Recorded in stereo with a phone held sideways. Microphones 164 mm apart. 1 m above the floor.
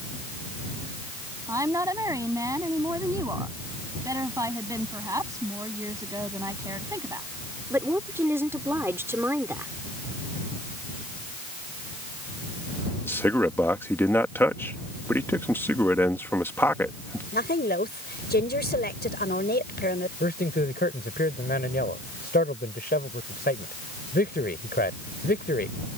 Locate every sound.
1.5 s a woman speaking: 20° right (ahead or behind)
7.7 s a woman speaking: 15° right (ahead or behind)
13.1 s a man speaking: 15° left (ahead or behind)
17.3 s a woman speaking: 85° left
20.2 s a man speaking: 75° left (ahead or behind)